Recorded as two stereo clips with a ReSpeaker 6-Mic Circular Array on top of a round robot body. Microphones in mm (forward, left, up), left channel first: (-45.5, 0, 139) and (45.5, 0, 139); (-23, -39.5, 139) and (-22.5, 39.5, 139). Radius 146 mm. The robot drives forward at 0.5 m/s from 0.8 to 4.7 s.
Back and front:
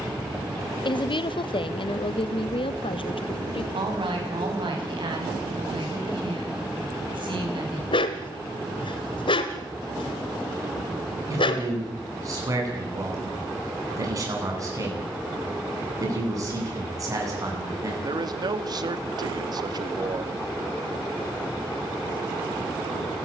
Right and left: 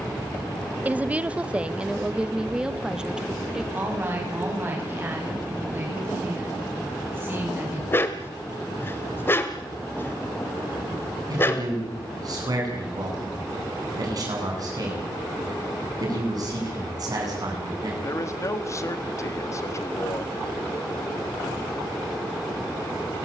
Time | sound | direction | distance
0.8 | a woman speaking | 160° left | 1.0 m
3.7 | a woman speaking | 25° left | 10 m
7.9 | a dog barking | 150° right | 1.4 m
11.3 | a man speaking | 50° left | 10 m
18.0 | a man speaking | 40° right | 2 m